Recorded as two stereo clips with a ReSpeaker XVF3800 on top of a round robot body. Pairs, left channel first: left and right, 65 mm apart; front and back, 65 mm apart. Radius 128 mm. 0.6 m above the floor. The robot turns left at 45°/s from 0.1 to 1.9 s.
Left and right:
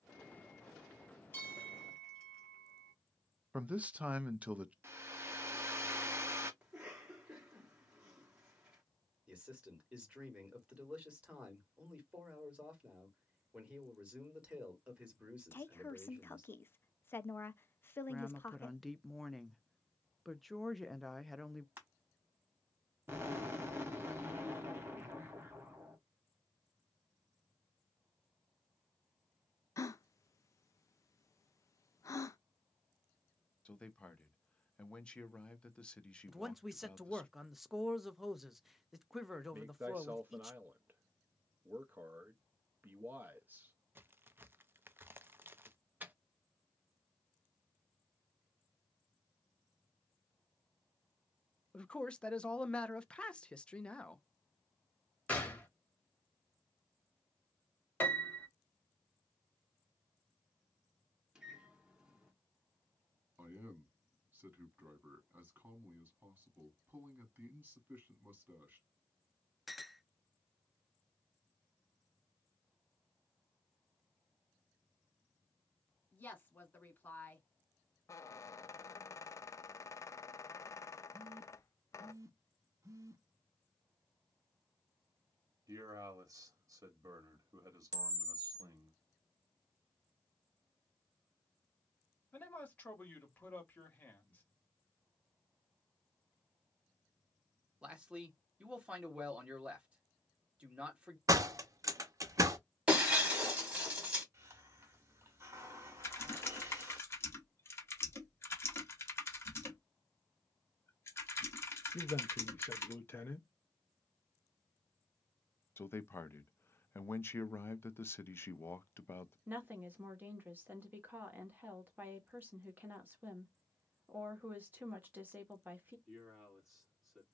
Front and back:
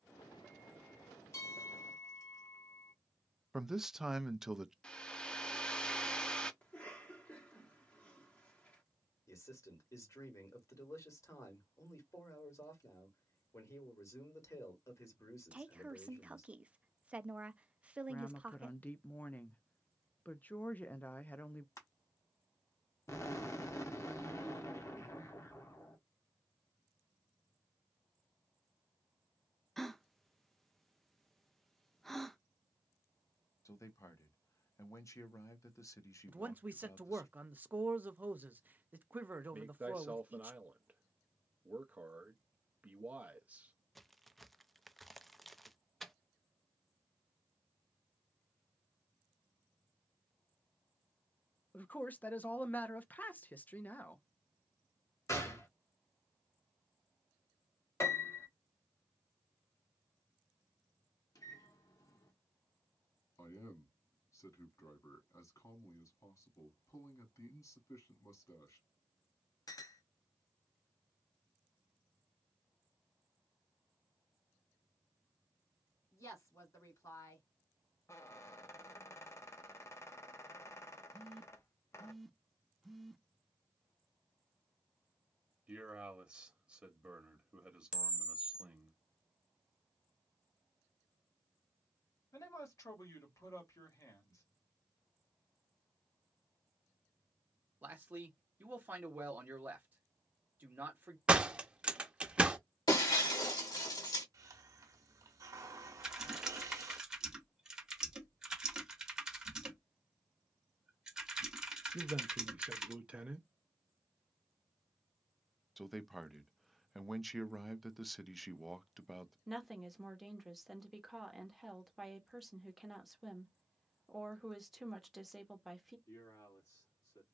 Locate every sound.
1.3 s a bell: 35° left, 1.9 m; by 2.9 s 10° left, 1.9 m
3.5 s a man speaking: 105° right, 0.5 m
4.8 s a hair dryer: 70° right, 0.9 m
6.6 s a cough: 35° right, 1.3 m
9.3 s a man speaking: 20° right, 1.9 m
15.5 s a woman speaking: 120° left, 0.6 m
18.1 s a woman speaking: straight ahead, 0.5 m
21.8 s crushing: 30° right, 1.9 m
23.1 s an explosion: 40° right, 1.1 m
29.8 s a gasp: 85° left, 0.5 m
33.6 s a man speaking: 20° left, 0.9 m
36.3 s a man speaking: 170° right, 0.6 m
39.5 s a man speaking: 125° right, 0.7 m
44.0 s a crack: 85° right, 0.6 m
46.0 s a microwave: 85° right, 0.8 m
51.7 s a man speaking: 30° left, 0.6 m
55.3 s a gunshot: 25° left, 2 m
58.0 s a piano: 35° left, 1.2 m
61.4 s a microwave: 15° right, 1.7 m
63.4 s a man speaking: 30° right, 2 m
69.7 s a clink: straight ahead, 0.7 m
76.1 s a woman speaking: 30° left, 2 m
78.1 s a squeak: 50° left, 0.5 m
81.1 s a phone buzzing: 90° right, 0.9 m
85.7 s a man speaking: 110° right, 1.1 m
87.9 s a camera shutter: 105° right, 1.0 m
92.3 s a man speaking: 30° left, 1.8 m
97.8 s a man speaking: 145° right, 1.2 m
101.3 s a door slam: 105° right, 0.9 m
102.9 s breaking glass: 20° right, 1.8 m
104.3 s a hiss: 140° right, 0.9 m
106.0 s typing on a keyboard: 105° left, 1.4 m
111.9 s a man speaking: 120° left, 0.7 m
115.8 s a man speaking: 90° left, 0.6 m
119.5 s a woman speaking: 95° right, 1.2 m
126.1 s a man speaking: 5° right, 1.7 m